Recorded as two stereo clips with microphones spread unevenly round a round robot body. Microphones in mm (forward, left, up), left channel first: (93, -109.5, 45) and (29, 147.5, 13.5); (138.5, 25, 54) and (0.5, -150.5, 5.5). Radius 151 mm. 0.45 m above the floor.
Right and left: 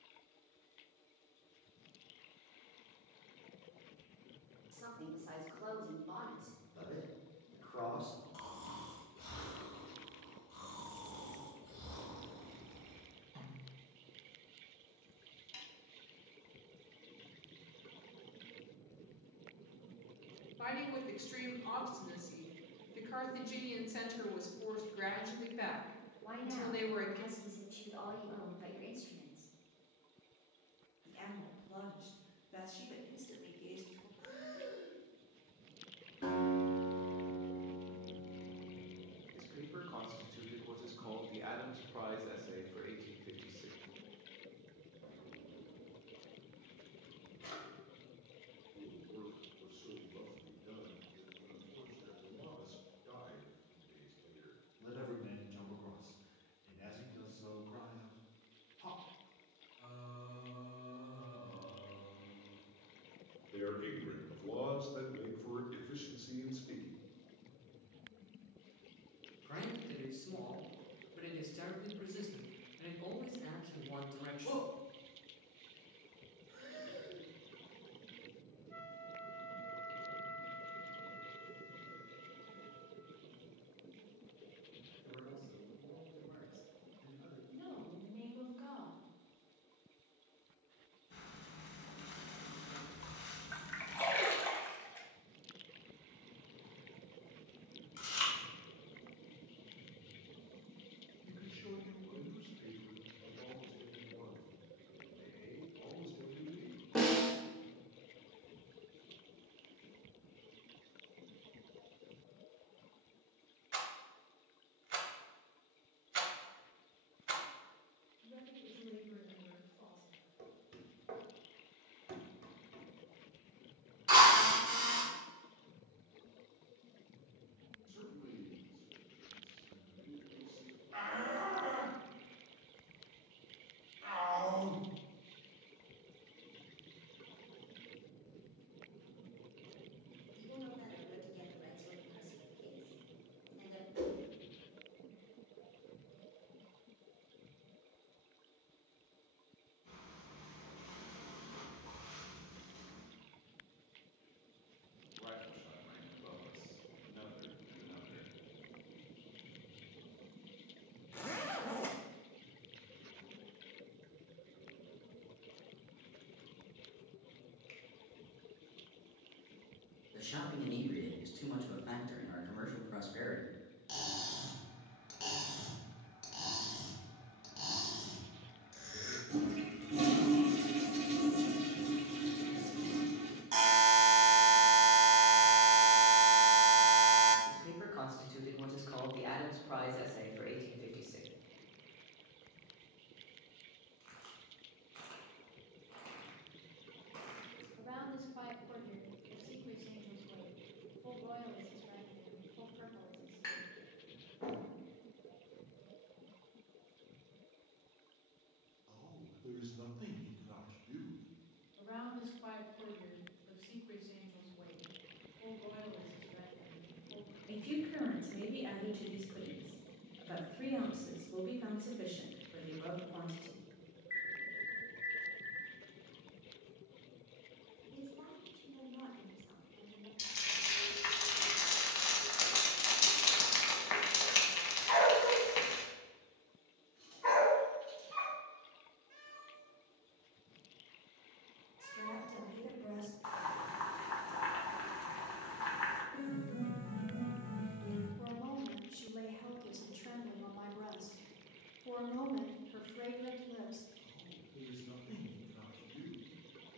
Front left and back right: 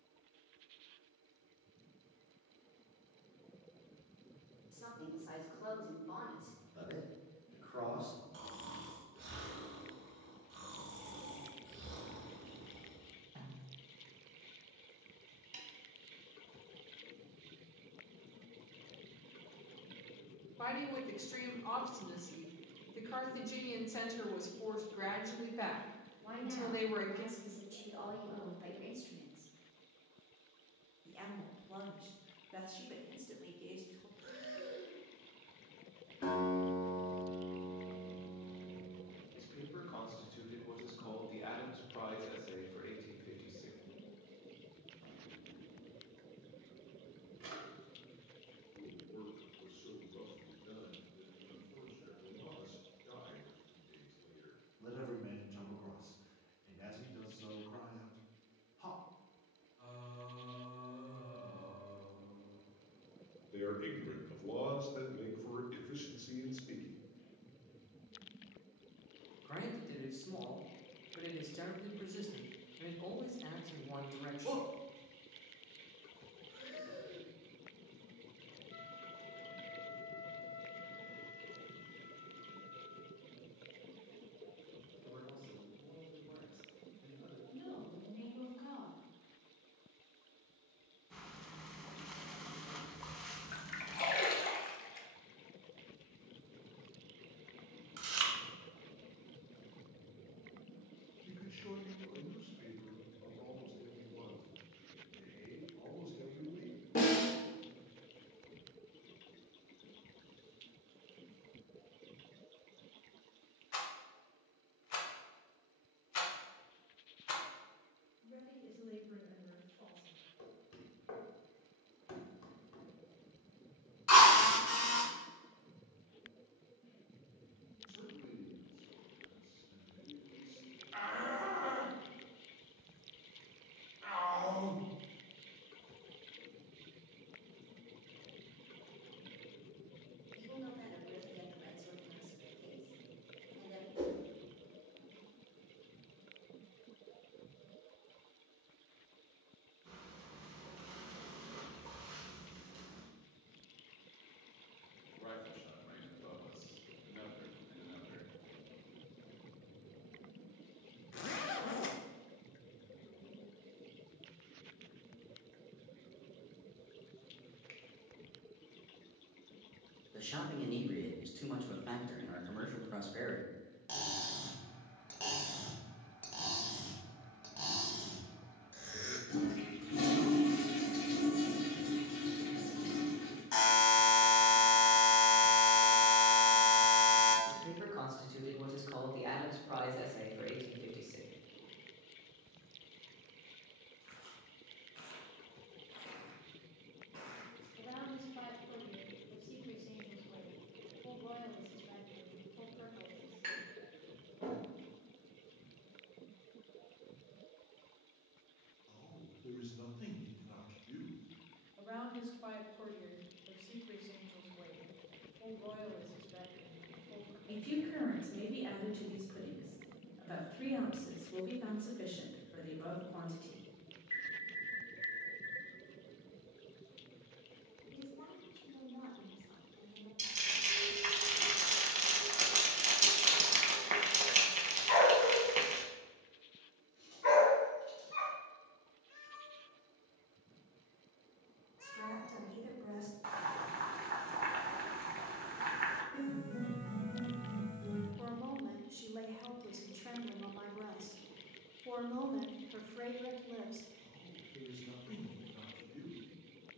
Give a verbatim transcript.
Something besides clothes and bonnets. A cross? Fighting with extreme obstinacy, the Carthaginian center was forced gradually back Why until now? they were again. Perhaps it is the tooth all you own but your instruments. The animal plunged. Bathsheba instantly gazed toward. His paper constituted what is called the Adams Prize Essay for eighteen fifty-six. The work was so roughly done that the unfortunate Romulus died a few days later. Let every man jump across, and as he does so, cry out, "Hop!" Uh... They are ignorant of laws that make for efficiency in speaking. Granted, it is small, but it is terribly persistent, and it always acts in one direction. Oh! There were also worldly words and other. No, in the name of God. We could show you a newspaper of almost every month, nay, almost every week. Rebbie is laboring under a false impression. Certainly, Sir Anthony, A C Ah! Ow! People know better where to get the rights working on a certain case. And then Rifle shot rang above us. Another and another. The shopping inebriate is too much of a factor in our commercial prosperity. His paper constituted what is called the Adams Prize Essay for eighteen fifty-six. Around this quiet courtyard, the secret angels wait. Full royal is his rectory, full purple is his state. Oh, there is nothing he cannot do. Around this quiet courtyard, of secret angels wait. Full royal is his rectory, full purple. A few currants may be added to these puddings. About three ounces will be found sufficient for the above quantity. It is that which you know not in himself and have never spoken. Strap to native breast. For a moment she lay helpless and trembling on my breast. For a moment her fragrant lips. Oh, there is nothing he cannot do.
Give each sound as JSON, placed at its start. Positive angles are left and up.
{"t": 4.7, "sound": "a woman speaking", "azimuth_deg": 80, "distance_m": 0.9}
{"t": 6.7, "sound": "a man speaking", "azimuth_deg": -145, "distance_m": 1.5}
{"t": 8.3, "sound": "snoring", "azimuth_deg": -100, "distance_m": 1.1}
{"t": 13.3, "sound": "a snare drum", "azimuth_deg": 165, "distance_m": 1.5}
{"t": 15.5, "sound": "a snare drum", "azimuth_deg": -85, "distance_m": 0.8}
{"t": 20.6, "sound": "a woman speaking", "azimuth_deg": -35, "distance_m": 1.0}
{"t": 26.2, "sound": "a woman speaking", "azimuth_deg": -160, "distance_m": 1.2}
{"t": 31.1, "sound": "a woman speaking", "azimuth_deg": -105, "distance_m": 0.7}
{"t": 34.2, "sound": "breathing", "azimuth_deg": -160, "distance_m": 0.7}
{"t": 36.2, "sound": "a guitar", "azimuth_deg": -20, "distance_m": 1.9}
{"t": 39.3, "sound": "a man speaking", "azimuth_deg": 110, "distance_m": 0.8}
{"t": 45.0, "sound": "a drawer", "azimuth_deg": -140, "distance_m": 0.8}
{"t": 48.7, "sound": "a man speaking", "azimuth_deg": 100, "distance_m": 0.9}
{"t": 54.8, "sound": "a man speaking", "azimuth_deg": -35, "distance_m": 1.4}
{"t": 59.8, "sound": "singing", "azimuth_deg": -120, "distance_m": 1.1}
{"t": 63.5, "sound": "a man speaking", "azimuth_deg": -5, "distance_m": 1.0}
{"t": 69.5, "sound": "a man speaking", "azimuth_deg": -35, "distance_m": 1.0}
{"t": 74.4, "sound": "a shout", "azimuth_deg": -85, "distance_m": 0.9}
{"t": 76.5, "sound": "breathing", "azimuth_deg": 60, "distance_m": 0.7}
{"t": 78.7, "sound": "a flute", "azimuth_deg": 10, "distance_m": 0.6}
{"t": 85.0, "sound": "a man speaking", "azimuth_deg": -90, "distance_m": 1.4}
{"t": 87.5, "sound": "a woman speaking", "azimuth_deg": 20, "distance_m": 1.5}
{"t": 91.1, "sound": "breathing", "azimuth_deg": -30, "distance_m": 0.6}
{"t": 93.5, "sound": "a splash", "azimuth_deg": 10, "distance_m": 0.7}
{"t": 98.0, "sound": "chewing", "azimuth_deg": -115, "distance_m": 0.8}
{"t": 101.2, "sound": "a man speaking", "azimuth_deg": -5, "distance_m": 1.7}
{"t": 107.0, "sound": "a snare drum", "azimuth_deg": 25, "distance_m": 1.2}
{"t": 113.7, "sound": "a rattle", "azimuth_deg": 65, "distance_m": 0.7}
{"t": 118.2, "sound": "a woman speaking", "azimuth_deg": 0, "distance_m": 1.8}
{"t": 120.4, "sound": "knocking", "azimuth_deg": 70, "distance_m": 0.8}
{"t": 124.1, "sound": "a drill", "azimuth_deg": 30, "distance_m": 1.6}
{"t": 127.9, "sound": "a man speaking", "azimuth_deg": -140, "distance_m": 1.6}
{"t": 130.9, "sound": "a shout", "azimuth_deg": 165, "distance_m": 1.0}
{"t": 140.4, "sound": "a woman speaking", "azimuth_deg": -120, "distance_m": 1.3}
{"t": 143.9, "sound": "a whoosh", "azimuth_deg": 160, "distance_m": 0.5}
{"t": 149.8, "sound": "breathing", "azimuth_deg": -145, "distance_m": 1.1}
{"t": 155.2, "sound": "a man speaking", "azimuth_deg": -10, "distance_m": 1.1}
{"t": 161.1, "sound": "a zipper", "azimuth_deg": 10, "distance_m": 0.5}
{"t": 167.7, "sound": "a finger snap", "azimuth_deg": -45, "distance_m": 0.5}
{"t": 170.1, "sound": "a man speaking", "azimuth_deg": -45, "distance_m": 1.2}
{"t": 173.9, "sound": "cutlery clinking", "azimuth_deg": -35, "distance_m": 1.1}
{"t": 179.3, "sound": "a toilet flushing", "azimuth_deg": 60, "distance_m": 0.8}
{"t": 183.5, "sound": "a buzzer", "azimuth_deg": 40, "distance_m": 0.5}
{"t": 187.5, "sound": "a man speaking", "azimuth_deg": -160, "distance_m": 0.9}
{"t": 194.0, "sound": "a crack", "azimuth_deg": 155, "distance_m": 1.1}
{"t": 197.8, "sound": "a woman speaking", "azimuth_deg": 120, "distance_m": 0.8}
{"t": 203.4, "sound": "tapping", "azimuth_deg": -155, "distance_m": 1.4}
{"t": 208.9, "sound": "a man speaking", "azimuth_deg": 90, "distance_m": 0.8}
{"t": 211.8, "sound": "a woman speaking", "azimuth_deg": -40, "distance_m": 1.8}
{"t": 217.5, "sound": "a woman speaking", "azimuth_deg": 160, "distance_m": 1.0}
{"t": 224.1, "sound": "an alarm", "azimuth_deg": -20, "distance_m": 1.4}
{"t": 227.9, "sound": "a woman speaking", "azimuth_deg": 30, "distance_m": 1.7}
{"t": 230.2, "sound": "frying", "azimuth_deg": -65, "distance_m": 0.8}
{"t": 234.9, "sound": "a dog barking", "azimuth_deg": 10, "distance_m": 1.8}
{"t": 239.1, "sound": "a cat meowing", "azimuth_deg": 40, "distance_m": 0.9}
{"t": 241.8, "sound": "a woman speaking", "azimuth_deg": -130, "distance_m": 1.6}
{"t": 243.2, "sound": "boiling", "azimuth_deg": -105, "distance_m": 0.8}
{"t": 246.1, "sound": "a piano", "azimuth_deg": -170, "distance_m": 1.4}
{"t": 248.2, "sound": "a woman speaking", "azimuth_deg": -110, "distance_m": 0.7}
{"t": 254.0, "sound": "a man speaking", "azimuth_deg": -55, "distance_m": 1.4}